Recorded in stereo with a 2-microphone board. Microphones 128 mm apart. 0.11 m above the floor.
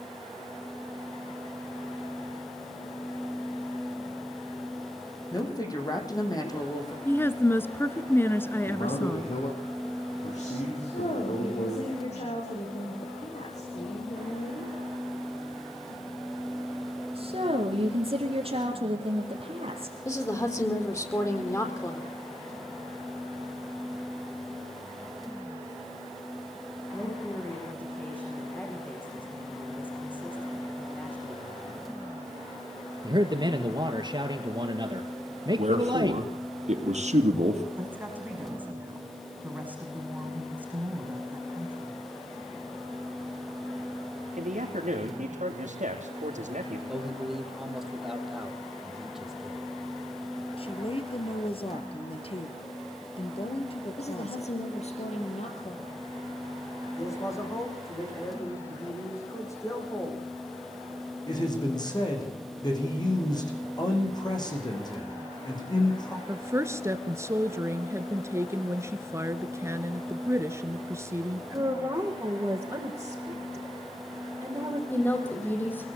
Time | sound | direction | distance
5.3 | a woman speaking | 30° left (ahead or behind) | 6 m
7.0 | a woman speaking | 15° left (ahead or behind) | 1.2 m
8.7 | a man speaking | 65° left (ahead or behind) | 8.5 m
10.8 | a woman speaking | 60° left (ahead or behind) | 7.5 m
17.1 | a woman speaking | 45° right (ahead or behind) | 4 m
20.1 | a woman speaking | 20° left (ahead or behind) | 4 m
26.9 | a woman speaking | 15° left (ahead or behind) | 9 m
33.0 | a man speaking | 35° right (ahead or behind) | 1.9 m
35.6 | a man speaking | 60° right (ahead or behind) | 3 m
37.7 | a woman speaking | 10° right (ahead or behind) | 7 m
44.4 | a man speaking | 70° right (ahead or behind) | 4 m
46.9 | a man speaking | centre (ahead or behind) | 4.5 m
50.6 | a woman speaking | 45° left (ahead or behind) | 2.5 m
54.0 | a woman speaking | 55° left (ahead or behind) | 3 m
57.0 | a man speaking | 25° left (ahead or behind) | 6 m
61.3 | a man speaking | 30° left (ahead or behind) | 7 m
66.3 | a woman speaking | 20° right (ahead or behind) | 1.5 m
71.5 | a woman speaking | 15° right (ahead or behind) | 5.5 m
74.9 | a woman speaking | 15° left (ahead or behind) | 3.5 m